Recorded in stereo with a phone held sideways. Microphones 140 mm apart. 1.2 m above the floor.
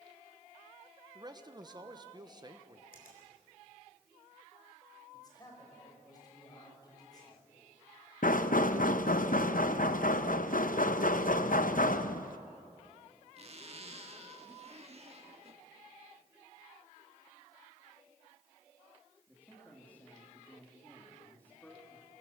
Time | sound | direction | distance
1.1 | a man speaking | 30° right (ahead or behind) | 1.1 m
2.9 | a finger snap | 80° left | 4.5 m
5.1 | a man speaking | 25° left (ahead or behind) | 6 m
8.2 | knocking | 70° left (ahead or behind) | 0.6 m
13.4 | a zipper | 45° right (ahead or behind) | 1.3 m
19.3 | a man speaking | 10° left (ahead or behind) | 3 m